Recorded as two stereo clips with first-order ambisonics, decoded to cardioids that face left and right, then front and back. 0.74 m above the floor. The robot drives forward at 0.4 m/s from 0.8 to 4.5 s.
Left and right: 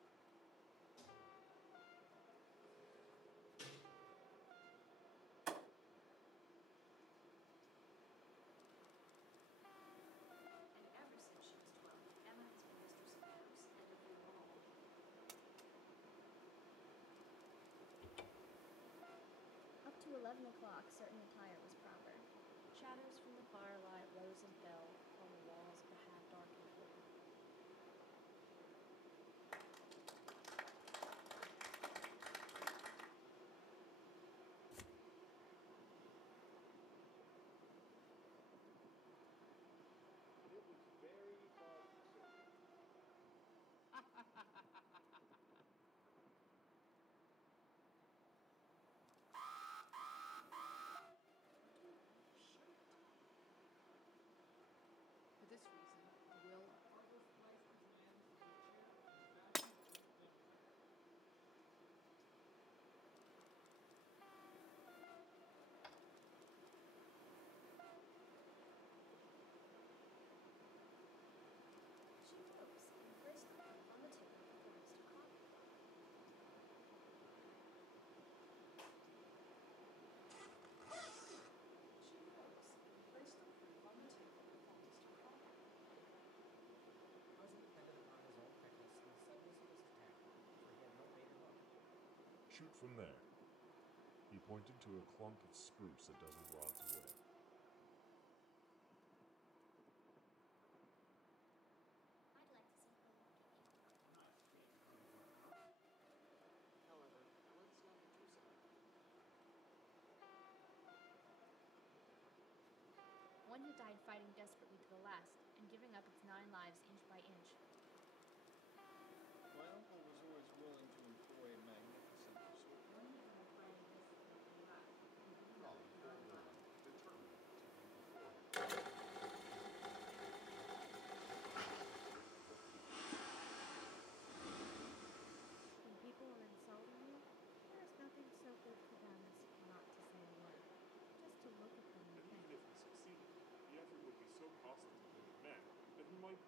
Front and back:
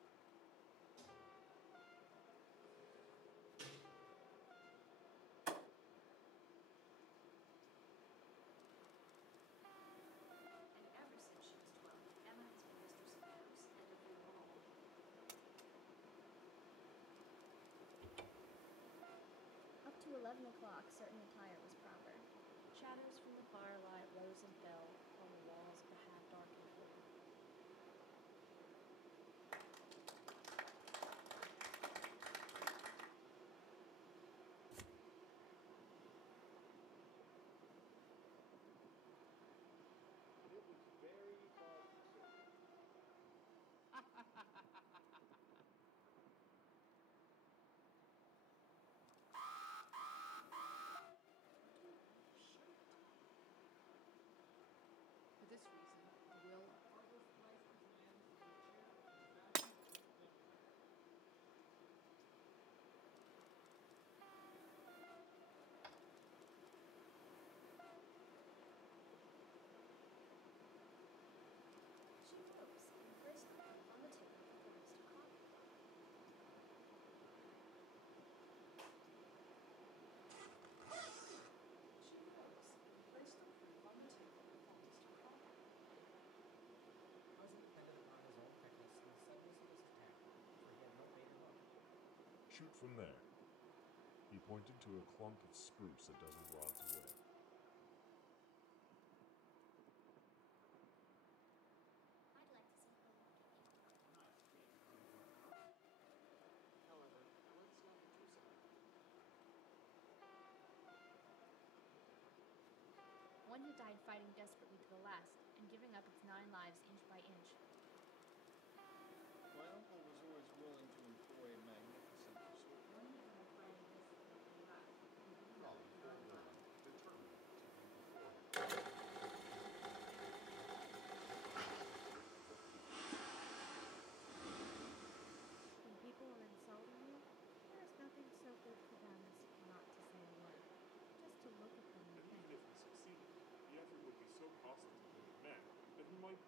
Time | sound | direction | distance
1.0 | a rattle | 150° left | 5.5 m
5.5 | a thud | 150° right | 1.2 m
10.7 | a woman speaking | 140° left | 7.5 m
15.3 | crumpling | 155° right | 1.3 m
18.0 | a cupboard door | 140° left | 0.6 m
19.9 | a woman speaking | 90° left | 0.7 m
22.7 | a woman speaking | 170° left | 1.2 m
29.5 | a clap | 175° left | 2.5 m
34.7 | tearing paper | 145° left | 0.5 m
40.4 | a man speaking | 160° left | 1.6 m
43.9 | laughter | 135° left | 1.3 m
49.3 | an alarm | 160° right | 2.5 m
51.6 | a woman speaking | 160° right | 2.5 m
55.4 | a woman speaking | 150° left | 1.0 m
56.9 | a man speaking | 120° left | 8.5 m
59.5 | breaking glass | 165° left | 0.7 m
65.8 | tapping | 165° left | 3 m
72.2 | a woman speaking | 135° left | 2.5 m
78.8 | breaking glass | 130° left | 8 m
80.3 | a zipper | 175° left | 1.3 m
82.0 | a woman speaking | 155° left | 4.5 m
87.4 | a man speaking | 170° right | 1.8 m
92.5 | a man speaking | 30° right | 0.5 m
96.3 | a dropped coin | 60° right | 0.5 m
102.3 | a woman speaking | 175° left | 3 m
104.0 | a man speaking | 125° left | 7 m
106.9 | a man speaking | 165° left | 2.5 m
113.5 | a woman speaking | 150° right | 0.7 m
119.5 | a man speaking | 115° left | 1.0 m
122.9 | a woman speaking | 120° left | 6.5 m
125.6 | a man speaking | 165° left | 3 m
128.5 | a drill | 150° left | 0.8 m
131.2 | breathing | 120° left | 9.5 m
135.8 | a woman speaking | 80° left | 0.5 m
142.2 | a man speaking | 145° right | 2 m